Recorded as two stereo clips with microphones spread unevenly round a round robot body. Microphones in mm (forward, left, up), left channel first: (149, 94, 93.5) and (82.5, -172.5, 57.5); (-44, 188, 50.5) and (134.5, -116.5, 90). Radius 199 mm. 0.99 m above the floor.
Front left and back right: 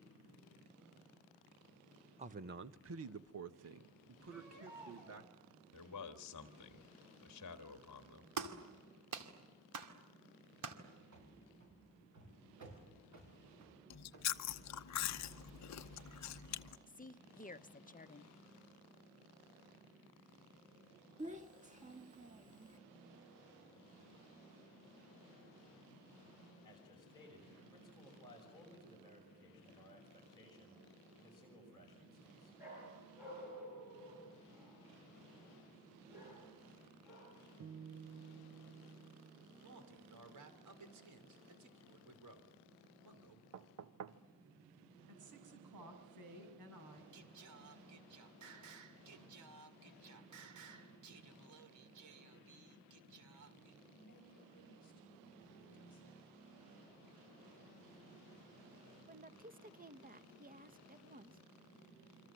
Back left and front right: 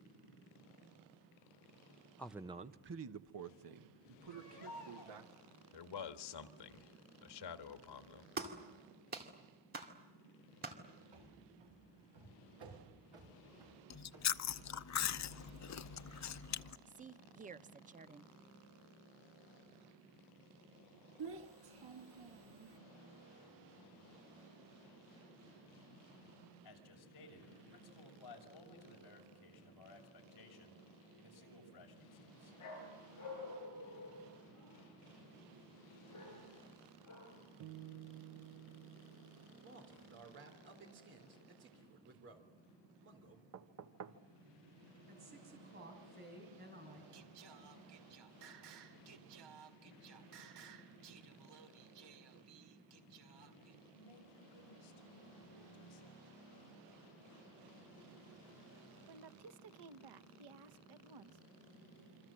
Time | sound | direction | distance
2.2 | a man speaking | 160° right | 0.8 m
4.3 | a baby crying | 170° left | 6 m
5.7 | a man speaking | 115° left | 1.6 m
8.4 | a clap | 125° right | 2 m
11.1 | running footsteps | 85° right | 9.5 m
13.9 | chewing | 95° left | 0.8 m
16.9 | a woman speaking | 10° left | 0.8 m
21.2 | a child speaking | 40° right | 1.7 m
26.6 | a man speaking | 155° left | 6.5 m
32.6 | a dog barking | 170° left | 8 m
37.6 | a guitar | 70° right | 0.7 m
39.6 | a man speaking | 120° right | 4 m
43.5 | knocking | 110° right | 0.8 m
45.1 | a woman speaking | 125° right | 6.5 m
47.1 | singing | 90° right | 2 m
53.9 | a woman speaking | 140° left | 5.5 m
59.1 | a woman speaking | 45° right | 1.2 m